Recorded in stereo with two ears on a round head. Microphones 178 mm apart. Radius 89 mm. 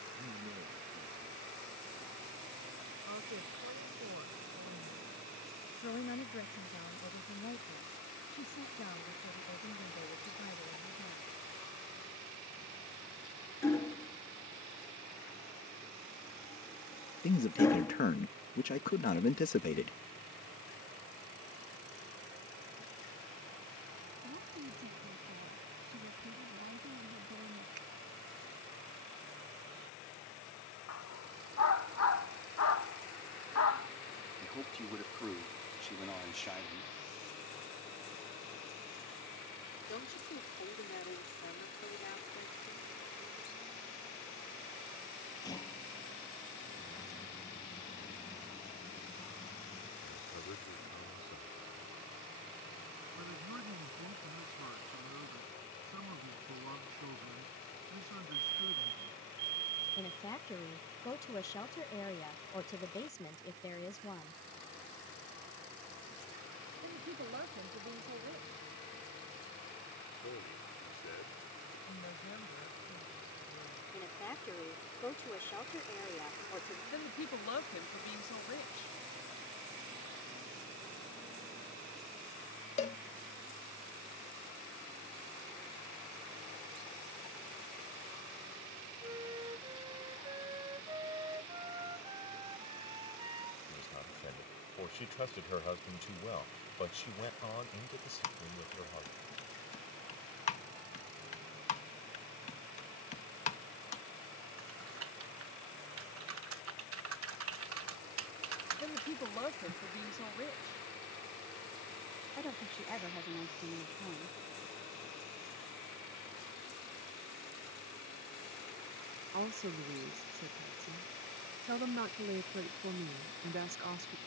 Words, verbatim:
Okay, twenty-four. Throwing on a dressing gown over her nightdress, she sat down before the open window with the Bible in her hand. Things have taken a turn which I could not have anticipated. I hoped you would approve, she went on, shyly. Don't you think holding that old summer coat out like this? Covered with honeysuckle. But it hardly beat in his heart to know that some of his beloved children misunderstood him. In a factory, go to a shelter area or to the basement if there is one. What do people love him for being so rich? Holy, he said. In November. In a factory, go to a shelter area or to... Then the people love him for being so rich. Not offended, for she trusted her husband too well, but she went on into the sick room with her heart. Then the people love him for being so rich. I don't think she ever has a nice dinner at home. Also, Louise, said Patsy, tell them not to lay a plate for me, and ask Oscar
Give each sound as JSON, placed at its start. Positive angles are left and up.
{"t": 0.1, "sound": "a man speaking", "side_deg": -35}
{"t": 3.1, "sound": "a woman speaking", "side_deg": -80}
{"t": 5.8, "sound": "a woman speaking", "side_deg": 60}
{"t": 13.6, "sound": "hammering", "side_deg": 15}
{"t": 17.2, "sound": "a man speaking", "side_deg": 40}
{"t": 24.2, "sound": "a woman speaking", "side_deg": -55}
{"t": 27.8, "sound": "a finger snap", "side_deg": -60}
{"t": 30.9, "sound": "a dog barking", "side_deg": 80}
{"t": 34.4, "sound": "a man speaking", "side_deg": 0}
{"t": 39.9, "sound": "a woman speaking", "side_deg": 55}
{"t": 45.4, "sound": "a rattle", "side_deg": 20}
{"t": 50.0, "sound": "a man speaking", "side_deg": 65}
{"t": 53.2, "sound": "a man speaking", "side_deg": -85}
{"t": 58.3, "sound": "a fire alarm", "side_deg": -65}
{"t": 60.0, "sound": "a woman speaking", "side_deg": 15}
{"t": 66.8, "sound": "a woman speaking", "side_deg": -55}
{"t": 70.2, "sound": "a man speaking", "side_deg": 75}
{"t": 71.9, "sound": "a woman speaking", "side_deg": 55}
{"t": 73.9, "sound": "a woman speaking", "side_deg": 10}
{"t": 76.9, "sound": "a woman speaking", "side_deg": 80}
{"t": 82.8, "sound": "a cowbell", "side_deg": 35}
{"t": 89.0, "sound": "a flute", "side_deg": -20}
{"t": 93.7, "sound": "a man speaking", "side_deg": 30}
{"t": 98.2, "sound": "typing on a keyboard", "side_deg": 35}
{"t": 104.6, "sound": "typing on a keyboard", "side_deg": -80}
{"t": 108.8, "sound": "a woman speaking", "side_deg": 15}
{"t": 112.4, "sound": "a woman speaking", "side_deg": 5}
{"t": 119.3, "sound": "a woman speaking", "side_deg": -50}